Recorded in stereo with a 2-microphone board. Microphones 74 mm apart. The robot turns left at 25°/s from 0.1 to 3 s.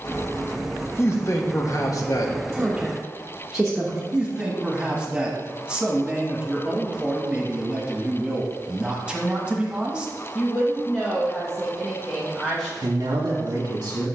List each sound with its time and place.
1.0 s a man speaking: 135° left, 1.0 m; by 2.4 s 100° left, 1.0 m
2.5 s a woman speaking: centre (ahead or behind), 1.1 m; by 4.0 s 10° right (ahead or behind), 1.1 m
4.1 s a man speaking: 10° right (ahead or behind), 1.4 m
10.3 s a woman speaking: 10° left (ahead or behind), 1.1 m
12.8 s a man speaking: 65° right (ahead or behind), 1.5 m